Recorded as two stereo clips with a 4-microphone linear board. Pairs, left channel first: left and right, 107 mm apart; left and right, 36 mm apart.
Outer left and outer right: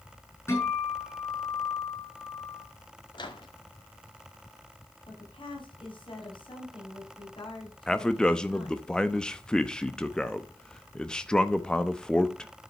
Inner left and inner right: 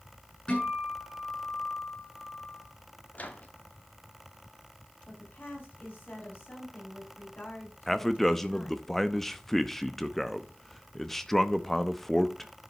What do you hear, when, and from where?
0.5 s a guitar: 25° left (ahead or behind), 6.5 m
3.1 s a microwave: 45° left (ahead or behind), 1.7 m
5.1 s a woman speaking: 50° left (ahead or behind), 5.5 m
7.9 s a man speaking: 10° left (ahead or behind), 0.8 m